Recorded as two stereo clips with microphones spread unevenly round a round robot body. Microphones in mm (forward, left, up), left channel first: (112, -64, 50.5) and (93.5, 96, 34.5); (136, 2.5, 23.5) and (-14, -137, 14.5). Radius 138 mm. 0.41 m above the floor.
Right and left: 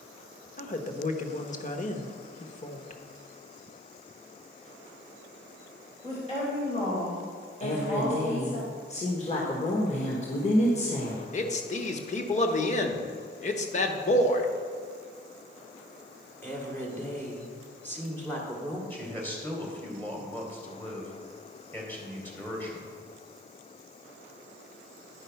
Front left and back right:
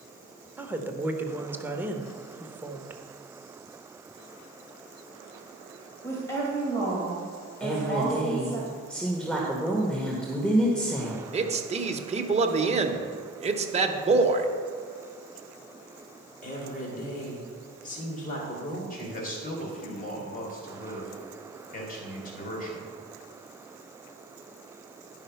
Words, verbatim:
How had the wicked ones got in? He foamed. With every law, every day seems like a romance within itself. It's these people of the inn. It's that boy. Every day seems like a romance. She has still a few long months to live, and she needs nourishment.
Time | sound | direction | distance
0.6 | a woman speaking | 60° right | 1.1 m
6.0 | a woman speaking | 35° right | 2.5 m
7.6 | a woman speaking | 45° right | 1.4 m
11.3 | a man speaking | 105° right | 0.9 m
16.4 | a woman speaking | 5° right | 1.8 m
18.9 | a man speaking | 5° right | 3 m